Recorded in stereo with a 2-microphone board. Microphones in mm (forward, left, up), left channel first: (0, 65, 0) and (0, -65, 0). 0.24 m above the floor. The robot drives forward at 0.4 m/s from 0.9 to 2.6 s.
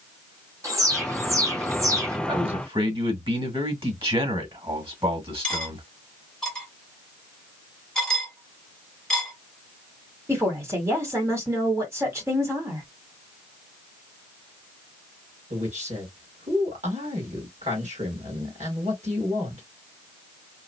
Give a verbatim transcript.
I was afraid you had been a very degenerate, Osbaldistone. Before I say yes, I must know what such things are. The witch said, "Who are you, countryman, and what do you want?"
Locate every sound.
0.6 s an alarm: 25° right (ahead or behind), 2 m
2.3 s a man speaking: 40° right (ahead or behind), 1.9 m
5.4 s cutlery clinking: 5° left (ahead or behind), 1.4 m
10.3 s a woman speaking: 20° right (ahead or behind), 1.4 m
15.5 s a man speaking: 60° right (ahead or behind), 3 m